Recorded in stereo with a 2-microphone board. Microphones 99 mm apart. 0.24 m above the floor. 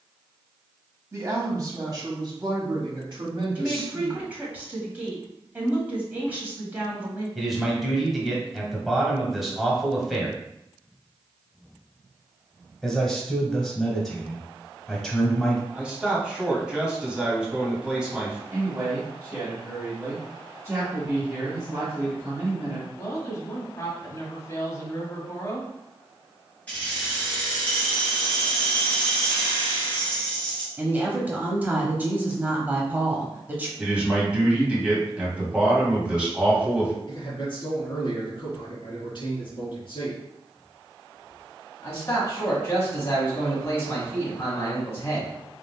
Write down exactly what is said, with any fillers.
The Atom Smasher was vibrating at He tremendous made frequent speed. trips to the gate, and looked as anxiously down the lane. It is my duty to get at the bottom of this awful affair. As I stood thus meditating, I turned my... I stopped short just as I was going to place my... Anyway, she added hurriedly, Jack will be here. He's likely to come any minute. Well, there's one prop that never fails in Riverboro. In the effort to untie the Jesus knot by Paul, the ch- It is my duty to get at the bottom of this awful of... If it had been stolen earlier, the coat pocket might have retained its bulging shape. I stopped short just as I was going to place my feet upon my uncle's head.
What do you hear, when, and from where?
1.1 s a woman speaking: 30° right (ahead or behind), 1.2 m; by 4.2 s 55° right (ahead or behind), 2.5 m
3.5 s a woman speaking: 15° right (ahead or behind), 1.5 m
7.3 s a man speaking: centre (ahead or behind), 1.1 m
12.8 s a man speaking: centre (ahead or behind), 1.0 m
15.7 s a man speaking: 10° right (ahead or behind), 1.4 m
18.5 s a man speaking: 25° right (ahead or behind), 1.8 m
23.0 s a woman speaking: 30° left (ahead or behind), 1.3 m
26.7 s keys jangling: 15° left (ahead or behind), 2.0 m
30.8 s a woman speaking: 15° right (ahead or behind), 0.9 m
33.8 s a man speaking: 10° right (ahead or behind), 1.6 m
37.1 s a man speaking: 45° left (ahead or behind), 1.8 m
41.8 s a man speaking: 25° left (ahead or behind), 1.4 m